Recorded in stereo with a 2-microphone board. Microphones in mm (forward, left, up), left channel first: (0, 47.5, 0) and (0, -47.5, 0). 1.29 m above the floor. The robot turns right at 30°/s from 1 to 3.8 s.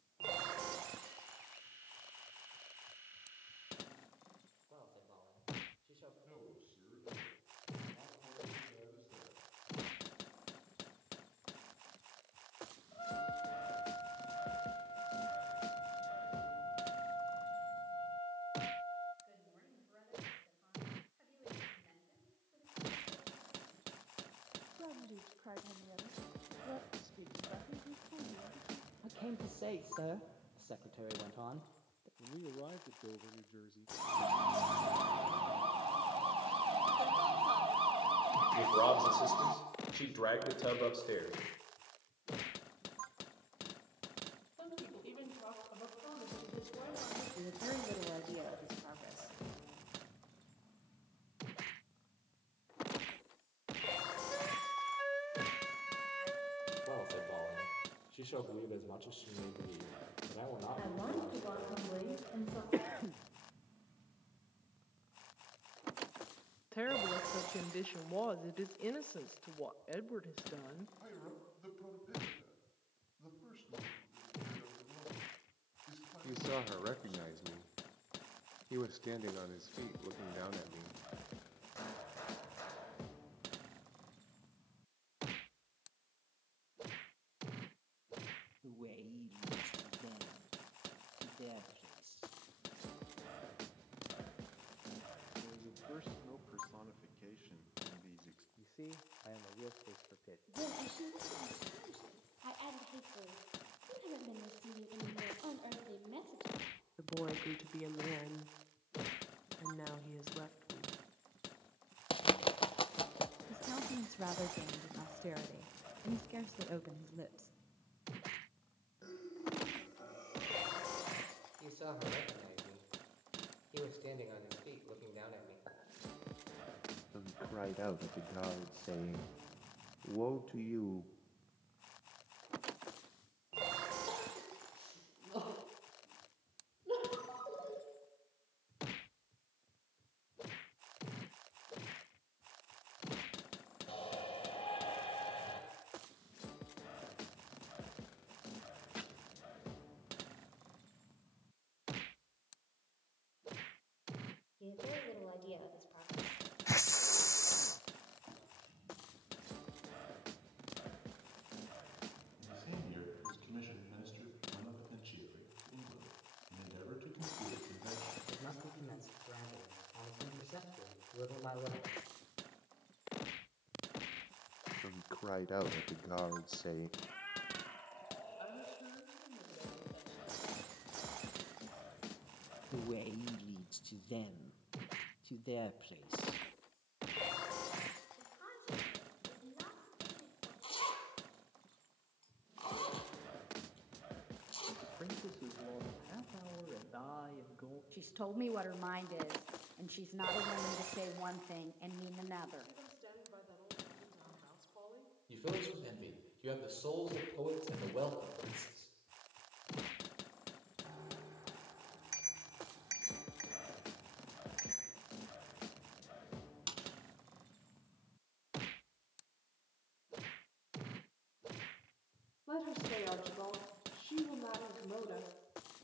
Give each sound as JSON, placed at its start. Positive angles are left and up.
{"t": 4.7, "sound": "a man speaking", "side_deg": -65, "distance_m": 5.0}
{"t": 6.2, "sound": "a man speaking", "side_deg": -20, "distance_m": 8.5}
{"t": 12.9, "sound": "a trumpet", "side_deg": 65, "distance_m": 2.0}
{"t": 19.2, "sound": "a woman speaking", "side_deg": -20, "distance_m": 7.5}
{"t": 24.8, "sound": "a woman speaking", "side_deg": -45, "distance_m": 1.6}
{"t": 29.0, "sound": "a man speaking", "side_deg": -70, "distance_m": 1.2}
{"t": 32.2, "sound": "a man speaking", "side_deg": 55, "distance_m": 0.6}
{"t": 34.0, "sound": "a siren", "side_deg": -70, "distance_m": 3.5}
{"t": 38.5, "sound": "a man speaking", "side_deg": 45, "distance_m": 4.5}
{"t": 44.6, "sound": "a woman speaking", "side_deg": 85, "distance_m": 6.0}
{"t": 47.4, "sound": "a woman speaking", "side_deg": -50, "distance_m": 3.0}
{"t": 54.3, "sound": "a flute", "side_deg": 0, "distance_m": 0.6}
{"t": 56.9, "sound": "a man speaking", "side_deg": 85, "distance_m": 4.5}
{"t": 60.8, "sound": "a woman speaking", "side_deg": 20, "distance_m": 5.0}
{"t": 62.7, "sound": "a cough", "side_deg": -20, "distance_m": 0.7}
{"t": 66.7, "sound": "a woman speaking", "side_deg": 15, "distance_m": 1.3}
{"t": 71.0, "sound": "a man speaking", "side_deg": 0, "distance_m": 8.0}
{"t": 76.2, "sound": "a man speaking", "side_deg": -45, "distance_m": 1.2}
{"t": 81.8, "sound": "a gunshot", "side_deg": 30, "distance_m": 7.5}
{"t": 88.6, "sound": "a man speaking", "side_deg": -80, "distance_m": 1.8}
{"t": 95.4, "sound": "a man speaking", "side_deg": -10, "distance_m": 2.0}
{"t": 98.6, "sound": "a man speaking", "side_deg": 35, "distance_m": 0.8}
{"t": 100.5, "sound": "a woman speaking", "side_deg": -80, "distance_m": 3.5}
{"t": 107.0, "sound": "a woman speaking", "side_deg": 10, "distance_m": 1.3}
{"t": 112.1, "sound": "a bird", "side_deg": 65, "distance_m": 0.8}
{"t": 113.5, "sound": "a woman speaking", "side_deg": -25, "distance_m": 1.4}
{"t": 119.0, "sound": "breathing", "side_deg": 35, "distance_m": 8.0}
{"t": 121.6, "sound": "a man speaking", "side_deg": -75, "distance_m": 4.5}
{"t": 125.7, "sound": "a clink", "side_deg": -65, "distance_m": 4.0}
{"t": 127.1, "sound": "a man speaking", "side_deg": 15, "distance_m": 1.1}
{"t": 134.1, "sound": "crying", "side_deg": -80, "distance_m": 8.5}
{"t": 137.1, "sound": "a ringtone", "side_deg": 45, "distance_m": 4.5}
{"t": 143.9, "sound": "a shout", "side_deg": 75, "distance_m": 7.0}
{"t": 149.0, "sound": "chopping", "side_deg": -15, "distance_m": 2.5}
{"t": 154.6, "sound": "a woman speaking", "side_deg": 75, "distance_m": 4.5}
{"t": 156.7, "sound": "a hiss", "side_deg": 30, "distance_m": 0.5}
{"t": 158.3, "sound": "a drawer", "side_deg": -45, "distance_m": 4.5}
{"t": 162.4, "sound": "a man speaking", "side_deg": -90, "distance_m": 10.0}
{"t": 168.3, "sound": "a man speaking", "side_deg": 40, "distance_m": 4.5}
{"t": 174.8, "sound": "a man speaking", "side_deg": 45, "distance_m": 0.8}
{"t": 177.0, "sound": "a cat meowing", "side_deg": 20, "distance_m": 2.5}
{"t": 178.4, "sound": "a woman speaking", "side_deg": 80, "distance_m": 7.5}
{"t": 182.7, "sound": "a man speaking", "side_deg": 65, "distance_m": 1.0}
{"t": 188.2, "sound": "a woman speaking", "side_deg": 25, "distance_m": 6.0}
{"t": 190.6, "sound": "a zipper", "side_deg": 70, "distance_m": 3.0}
{"t": 194.8, "sound": "a man speaking", "side_deg": -5, "distance_m": 2.0}
{"t": 197.9, "sound": "a woman speaking", "side_deg": -25, "distance_m": 1.5}
{"t": 202.6, "sound": "a woman speaking", "side_deg": -50, "distance_m": 6.0}
{"t": 205.3, "sound": "a man speaking", "side_deg": -80, "distance_m": 6.0}
{"t": 210.8, "sound": "a bicycle bell", "side_deg": -40, "distance_m": 6.0}
{"t": 216.7, "sound": "a snare drum", "side_deg": -60, "distance_m": 2.0}
{"t": 222.5, "sound": "a woman speaking", "side_deg": 65, "distance_m": 3.5}